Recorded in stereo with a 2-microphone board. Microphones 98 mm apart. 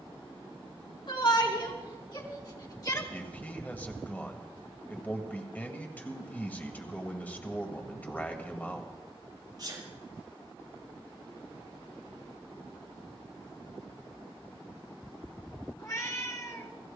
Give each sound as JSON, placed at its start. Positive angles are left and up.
{"t": 1.1, "sound": "a shout", "side_deg": 55, "distance_m": 4.5}
{"t": 3.1, "sound": "a man speaking", "side_deg": 15, "distance_m": 1.9}
{"t": 9.6, "sound": "a sneeze", "side_deg": -40, "distance_m": 8.0}
{"t": 15.8, "sound": "a cat meowing", "side_deg": 30, "distance_m": 2.0}